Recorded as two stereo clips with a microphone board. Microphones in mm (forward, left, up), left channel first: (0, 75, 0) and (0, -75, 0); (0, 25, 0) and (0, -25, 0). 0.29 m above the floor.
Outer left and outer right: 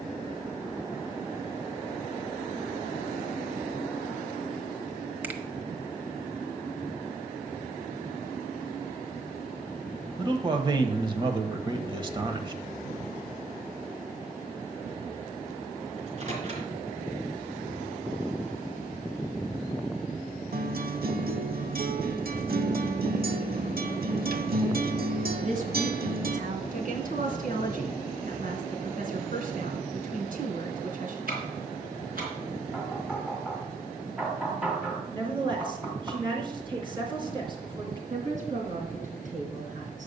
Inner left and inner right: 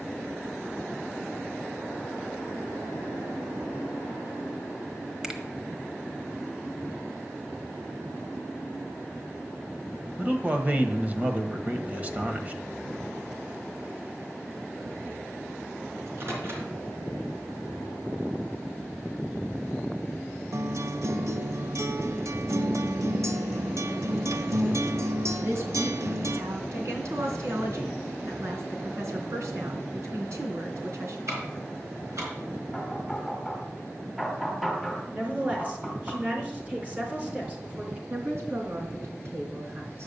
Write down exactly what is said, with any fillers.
Little Gauvain and his mother were greatly astonished. Miss Weaver, now to get into osteology. At last the professor burst out between two words which I should... Nevertheless, she managed to take several steps before the contemporary philosopher to the table in her eyes.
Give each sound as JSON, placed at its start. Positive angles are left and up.
{"t": 5.2, "sound": "a finger snap", "side_deg": -10, "distance_m": 1.1}
{"t": 10.2, "sound": "a man speaking", "side_deg": -30, "distance_m": 1.2}
{"t": 16.0, "sound": "a microwave", "side_deg": -50, "distance_m": 3.0}
{"t": 20.5, "sound": "a guitar", "side_deg": -75, "distance_m": 0.6}
{"t": 25.4, "sound": "a woman speaking", "side_deg": -60, "distance_m": 2.5}
{"t": 26.7, "sound": "a woman speaking", "side_deg": -65, "distance_m": 3.0}
{"t": 31.3, "sound": "ticking", "side_deg": -70, "distance_m": 4.0}
{"t": 32.7, "sound": "knocking", "side_deg": -5, "distance_m": 2.0}
{"t": 35.1, "sound": "a woman speaking", "side_deg": -30, "distance_m": 3.5}
{"t": 38.1, "sound": "a woman speaking", "side_deg": -55, "distance_m": 4.0}